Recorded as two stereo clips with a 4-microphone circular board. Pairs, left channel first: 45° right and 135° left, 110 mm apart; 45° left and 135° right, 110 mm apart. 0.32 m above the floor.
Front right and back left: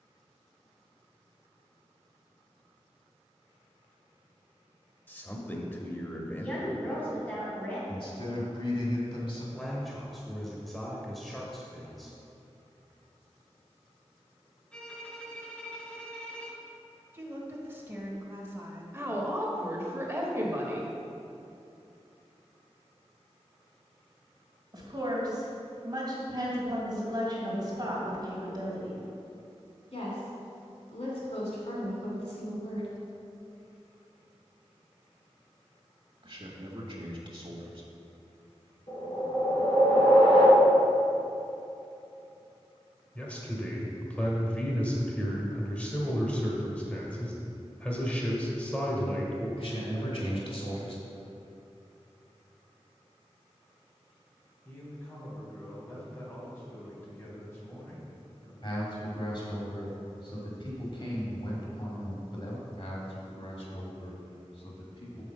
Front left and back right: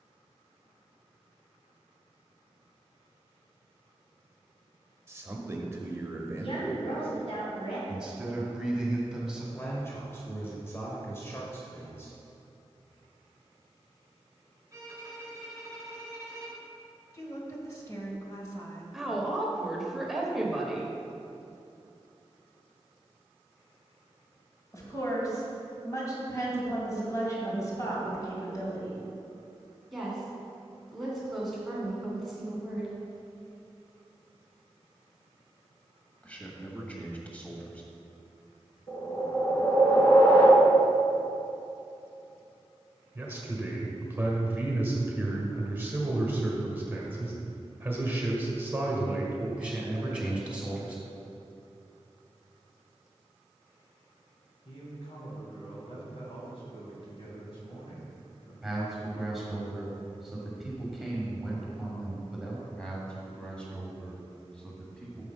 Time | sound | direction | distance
5.1 | a man speaking | 100° right | 1.0 m
6.4 | a woman speaking | 25° left | 2.5 m
7.9 | a man speaking | 55° right | 2 m
9.5 | a man speaking | 40° left | 1.1 m
14.7 | a violin | 115° right | 1.6 m
17.1 | a woman speaking | 80° left | 1.4 m
18.9 | a woman speaking | 140° left | 1.1 m
24.7 | a woman speaking | 95° left | 2 m
29.9 | a woman speaking | 45° right | 2.5 m
36.2 | a man speaking | 120° left | 1.4 m
38.9 | a whoosh | 15° right | 2 m
43.1 | a man speaking | 100° right | 1.4 m
49.6 | a man speaking | 55° right | 2.5 m
54.6 | a man speaking | 20° left | 2.5 m
58.6 | a man speaking | 50° right | 2 m
62.8 | a man speaking | 35° right | 1.7 m